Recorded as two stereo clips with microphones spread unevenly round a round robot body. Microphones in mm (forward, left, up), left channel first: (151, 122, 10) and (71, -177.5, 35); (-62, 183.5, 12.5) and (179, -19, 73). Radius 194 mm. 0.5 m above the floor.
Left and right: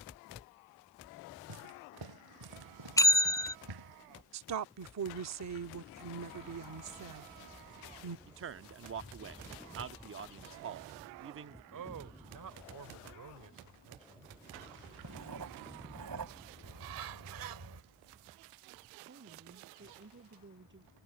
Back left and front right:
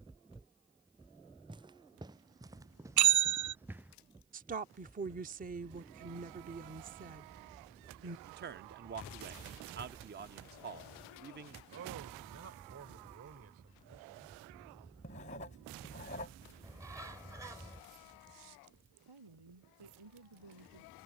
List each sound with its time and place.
1.5 s footsteps: 120° right; by 4.0 s 125° right
3.0 s a bell: 5° right
4.3 s a woman speaking: 110° right
8.3 s a man speaking: 95° right
11.7 s a man speaking: 95° right
15.0 s writing: 150° right
16.6 s a bird: 125° right
19.1 s a woman speaking: 50° right